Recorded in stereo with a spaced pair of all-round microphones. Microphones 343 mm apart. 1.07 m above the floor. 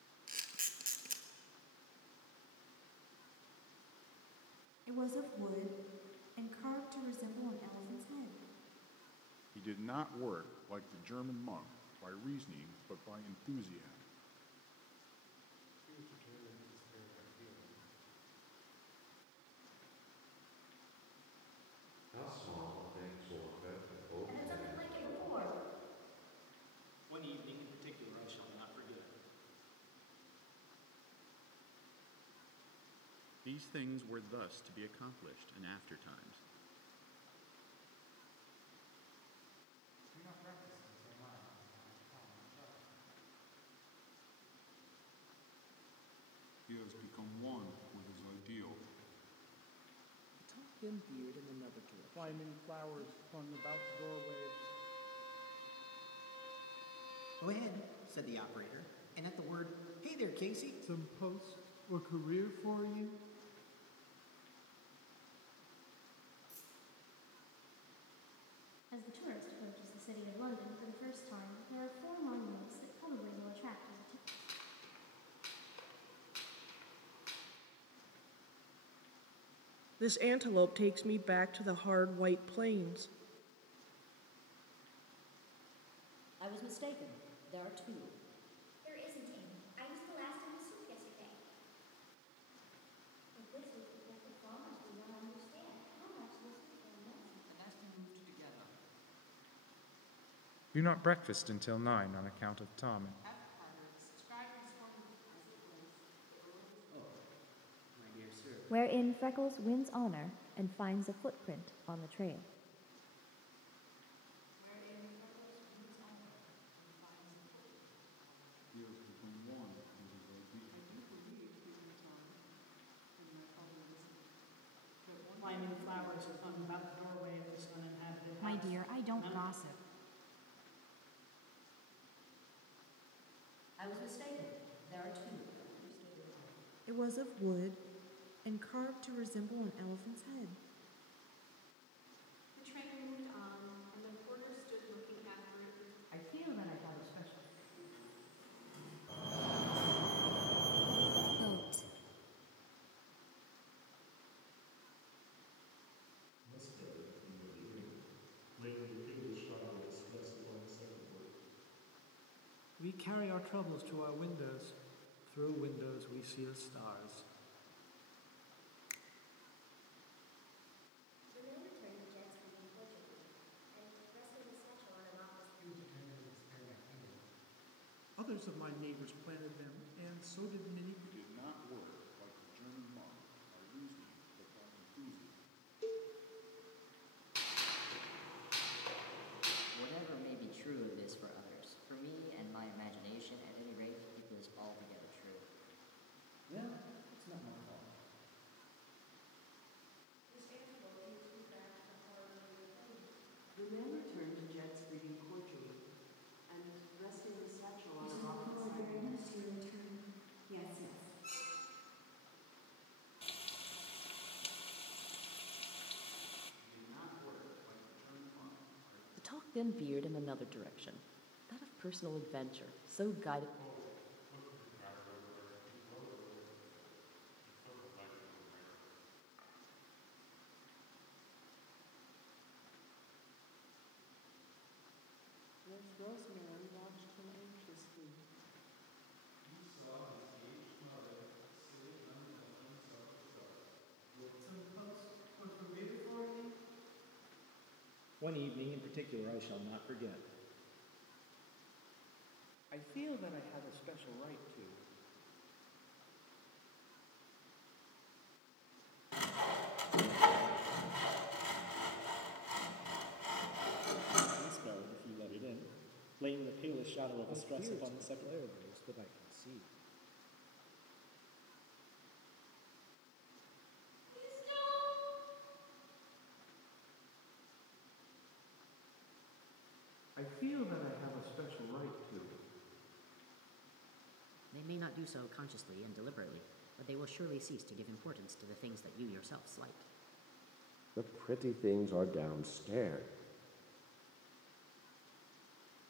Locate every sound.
0.3 s a camera shutter: 25° right (ahead or behind), 1.3 m
4.9 s a woman speaking: 60° right (ahead or behind), 2.5 m
9.6 s a man speaking: 5° right (ahead or behind), 0.7 m
15.9 s a man speaking: 25° left (ahead or behind), 4 m
22.1 s a man speaking: 30° right (ahead or behind), 3.5 m
24.3 s a woman speaking: 75° right (ahead or behind), 5.5 m
27.1 s a man speaking: 65° right (ahead or behind), 3 m
33.5 s a man speaking: 40° right (ahead or behind), 0.5 m
40.1 s a man speaking: 10° left (ahead or behind), 8.5 m
46.7 s a man speaking: 75° left (ahead or behind), 1.6 m
50.4 s a woman speaking: 25° right (ahead or behind), 1.2 m
52.1 s a man speaking: 5° right (ahead or behind), 1.0 m
53.5 s a violin: 50° left (ahead or behind), 1.5 m
57.4 s a man speaking: 55° left (ahead or behind), 1.6 m
60.8 s a man speaking: 55° left (ahead or behind), 0.9 m
66.5 s a dropped coin: 10° left (ahead or behind), 6.5 m
68.9 s a woman speaking: 70° left (ahead or behind), 1.8 m
74.3 s a gunshot: 50° left (ahead or behind), 2 m
80.0 s a woman speaking: 35° right (ahead or behind), 0.5 m
86.4 s a woman speaking: 15° right (ahead or behind), 2 m
88.8 s a woman speaking: 25° right (ahead or behind), 5.5 m
93.3 s a woman speaking: 15° left (ahead or behind), 5.5 m
97.5 s a man speaking: 70° right (ahead or behind), 2.5 m
100.7 s a man speaking: 35° left (ahead or behind), 0.5 m
103.2 s a woman speaking: 85° right, 3 m
105.3 s a woman speaking: 65° left (ahead or behind), 4 m
106.9 s a man speaking: 30° right (ahead or behind), 3 m
108.7 s a woman speaking: 5° left (ahead or behind), 0.5 m
114.6 s a woman speaking: 70° left (ahead or behind), 5 m
118.7 s a man speaking: 55° left (ahead or behind), 2.0 m
120.7 s a woman speaking: 65° right (ahead or behind), 3 m
125.4 s a man speaking: 65° right (ahead or behind), 3.5 m
128.4 s a woman speaking: 75° right (ahead or behind), 0.7 m
133.8 s a woman speaking: centre (ahead or behind), 6.5 m
135.5 s a woman speaking: 40° left (ahead or behind), 4.5 m
136.9 s a woman speaking: 35° right (ahead or behind), 0.9 m
142.6 s a woman speaking: 55° left (ahead or behind), 4.5 m
146.1 s a man speaking: 65° left (ahead or behind), 2.0 m
147.4 s a sliding door: 35° right (ahead or behind), 5.5 m
149.1 s a fire alarm: 10° left (ahead or behind), 8 m
151.4 s a woman speaking: 60° left (ahead or behind), 0.7 m
156.4 s a man speaking: 45° right (ahead or behind), 6.5 m
162.8 s a man speaking: 50° left (ahead or behind), 1.4 m
168.9 s a finger snap: 50° left (ahead or behind), 0.6 m
171.3 s a woman speaking: 30° right (ahead or behind), 4.5 m
175.6 s a man speaking: 30° left (ahead or behind), 7 m
178.2 s a woman speaking: 45° right (ahead or behind), 1.8 m
181.0 s a man speaking: 20° right (ahead or behind), 2.5 m
185.8 s a cowbell: 20° left (ahead or behind), 3 m
187.3 s a gunshot: 50° left (ahead or behind), 4.5 m
189.7 s a man speaking: 65° left (ahead or behind), 2 m
196.5 s a man speaking: 25° right (ahead or behind), 3 m
200.3 s a woman speaking: 20° right (ahead or behind), 7.5 m
203.5 s a woman speaking: 60° left (ahead or behind), 2.5 m
208.0 s a woman speaking: 45° right (ahead or behind), 2.5 m
211.2 s a squeak: 20° right (ahead or behind), 1.3 m
213.2 s frying: 15° left (ahead or behind), 1.0 m
216.6 s a man speaking: 65° right (ahead or behind), 5.5 m
219.2 s a woman speaking: 5° right (ahead or behind), 1.0 m
223.6 s a man speaking: 20° left (ahead or behind), 8 m
229.4 s footsteps: 50° right (ahead or behind), 6 m
235.7 s a woman speaking: 20° left (ahead or behind), 2 m
239.4 s a man speaking: 50° right (ahead or behind), 5 m
244.4 s a man speaking: 65° right (ahead or behind), 7 m
248.2 s a man speaking: 25° right (ahead or behind), 1.1 m
252.7 s a man speaking: 20° left (ahead or behind), 2 m
259.1 s sawing: 75° left (ahead or behind), 1.9 m
264.4 s a man speaking: 20° right (ahead or behind), 1.7 m
267.3 s a man speaking: 25° right (ahead or behind), 0.7 m
274.1 s crying: 65° right (ahead or behind), 4.5 m
280.2 s a man speaking: 45° left (ahead or behind), 1.8 m
284.5 s a man speaking: 50° right (ahead or behind), 0.6 m
291.0 s a man speaking: 10° right (ahead or behind), 0.6 m